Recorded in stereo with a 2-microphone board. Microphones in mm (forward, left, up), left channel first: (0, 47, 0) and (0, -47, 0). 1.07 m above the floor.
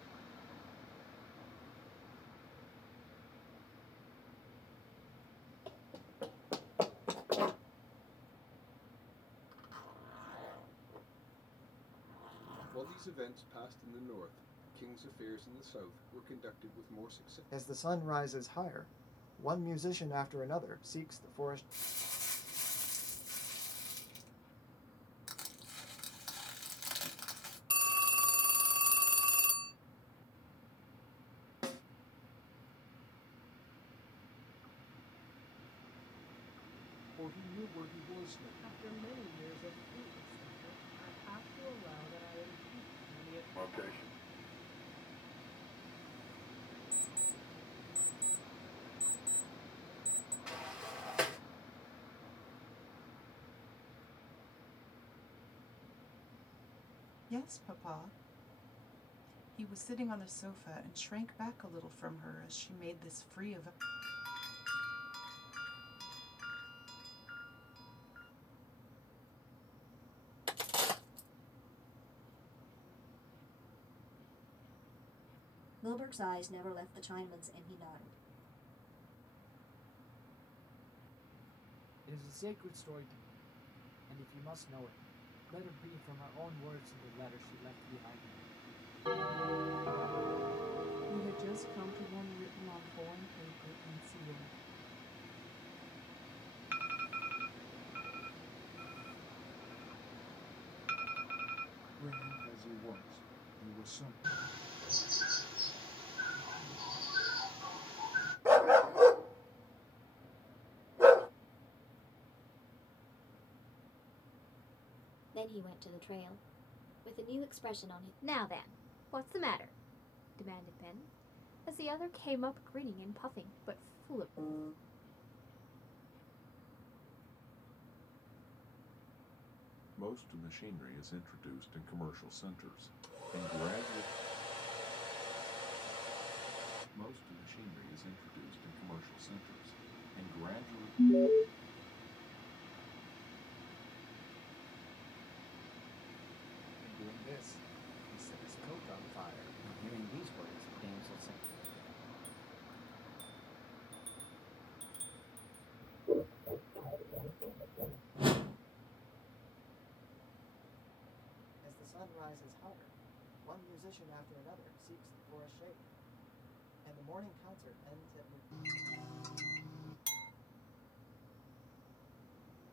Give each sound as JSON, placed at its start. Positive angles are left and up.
{"t": 5.7, "sound": "running footsteps", "side_deg": -25, "distance_m": 1.2}
{"t": 9.5, "sound": "a zipper", "side_deg": -75, "distance_m": 1.2}
{"t": 12.7, "sound": "a man speaking", "side_deg": -50, "distance_m": 1.1}
{"t": 17.5, "sound": "a man speaking", "side_deg": 45, "distance_m": 0.7}
{"t": 21.7, "sound": "crumpling", "side_deg": 40, "distance_m": 0.9}
{"t": 25.3, "sound": "crushing", "side_deg": 0, "distance_m": 0.9}
{"t": 27.7, "sound": "a phone ringing", "side_deg": -55, "distance_m": 0.6}
{"t": 31.6, "sound": "a snare drum", "side_deg": -45, "distance_m": 0.7}
{"t": 37.2, "sound": "a woman speaking", "side_deg": -80, "distance_m": 0.9}
{"t": 38.6, "sound": "a woman speaking", "side_deg": -10, "distance_m": 0.6}
{"t": 43.5, "sound": "a man speaking", "side_deg": 10, "distance_m": 0.6}
{"t": 46.9, "sound": "an alarm clock", "side_deg": 5, "distance_m": 1.2}
{"t": 50.5, "sound": "a sliding door", "side_deg": -10, "distance_m": 0.8}
{"t": 57.3, "sound": "a woman speaking", "side_deg": 10, "distance_m": 1.4}
{"t": 63.8, "sound": "a doorbell", "side_deg": 5, "distance_m": 0.6}
{"t": 70.5, "sound": "a crack", "side_deg": -70, "distance_m": 1.3}
{"t": 75.8, "sound": "a woman speaking", "side_deg": -65, "distance_m": 1.4}
{"t": 82.1, "sound": "a man speaking", "side_deg": -40, "distance_m": 0.7}
{"t": 89.0, "sound": "a bell", "side_deg": -60, "distance_m": 1.1}
{"t": 91.1, "sound": "a woman speaking", "side_deg": -40, "distance_m": 0.7}
{"t": 96.7, "sound": "an alarm", "side_deg": -25, "distance_m": 0.6}
{"t": 102.0, "sound": "a man speaking", "side_deg": -5, "distance_m": 1.0}
{"t": 104.2, "sound": "a bird", "side_deg": -75, "distance_m": 1.0}
{"t": 108.5, "sound": "a dog barking", "side_deg": -25, "distance_m": 0.6}
{"t": 115.3, "sound": "a woman speaking", "side_deg": 75, "distance_m": 0.9}
{"t": 118.2, "sound": "a woman speaking", "side_deg": 30, "distance_m": 0.5}
{"t": 124.4, "sound": "a piano", "side_deg": 30, "distance_m": 1.0}
{"t": 130.0, "sound": "a man speaking", "side_deg": 35, "distance_m": 1.0}
{"t": 133.0, "sound": "a hair dryer", "side_deg": -75, "distance_m": 1.2}
{"t": 136.9, "sound": "a man speaking", "side_deg": -50, "distance_m": 1.2}
{"t": 141.0, "sound": "an alarm", "side_deg": 40, "distance_m": 0.9}
{"t": 146.8, "sound": "a man speaking", "side_deg": -5, "distance_m": 1.1}
{"t": 149.6, "sound": "a man speaking", "side_deg": -15, "distance_m": 0.6}
{"t": 151.4, "sound": "a bell", "side_deg": 0, "distance_m": 0.8}
{"t": 155.8, "sound": "scissors", "side_deg": -65, "distance_m": 0.8}
{"t": 158.2, "sound": "a whoosh", "side_deg": -70, "distance_m": 0.6}
{"t": 161.6, "sound": "a man speaking", "side_deg": -65, "distance_m": 1.4}
{"t": 168.5, "sound": "a microwave", "side_deg": 30, "distance_m": 0.5}
{"t": 170.1, "sound": "a clink", "side_deg": -50, "distance_m": 0.8}